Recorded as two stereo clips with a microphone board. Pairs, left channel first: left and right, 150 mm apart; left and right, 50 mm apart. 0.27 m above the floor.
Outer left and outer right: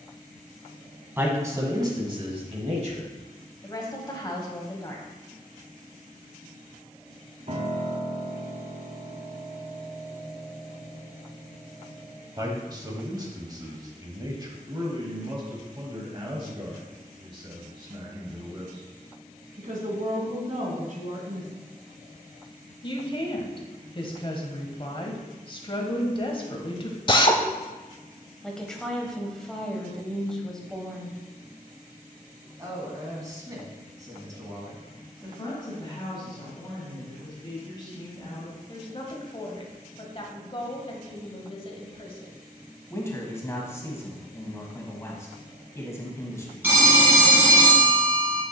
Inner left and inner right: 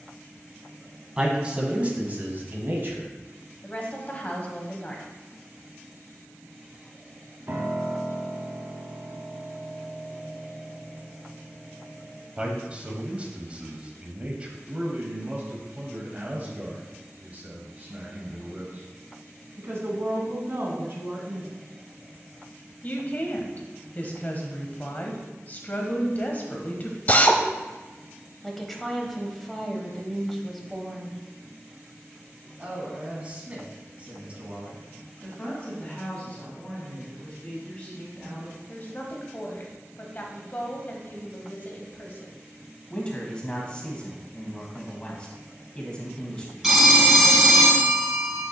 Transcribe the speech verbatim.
I give some instances in nature. The rest of the house will be dark. I give some instances in nature. Surely you must have plundered Asgard, he said, smacking their lips. Because the world will know that you are evil. You can't, his cousin replied, struggling desperately to... Like a triumphant fire, the news was born. Oh, uh, Smith, said Mister Waller. The fronts of the houses are ornamented with figures hewn out of... There's nothing for it, but that we go and pay you a visit in person. Winter is not the season in the North West. It is an industry.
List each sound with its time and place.
1.2 s a man speaking: 15° right (ahead or behind), 1.7 m; by 3.0 s 50° right (ahead or behind), 1.5 m
3.6 s a woman speaking: 25° left (ahead or behind), 1.5 m
7.5 s a piano: 45° right (ahead or behind), 0.9 m
12.4 s a man speaking: 25° right (ahead or behind), 1.0 m
14.7 s a man speaking: 35° right (ahead or behind), 1.5 m
19.6 s a woman speaking: 55° right (ahead or behind), 2.0 m
22.8 s a woman speaking: 35° left (ahead or behind), 1.2 m
27.1 s a drill: 35° left (ahead or behind), 0.6 m
28.4 s a woman speaking: 5° left (ahead or behind), 1.1 m
32.6 s a man speaking: 25° right (ahead or behind), 2 m
35.2 s a woman speaking: 30° left (ahead or behind), 2 m
38.7 s a woman speaking: 40° left (ahead or behind), 1.3 m
42.9 s a man speaking: 20° left (ahead or behind), 1.7 m
46.6 s a phone ringing: 10° right (ahead or behind), 1.7 m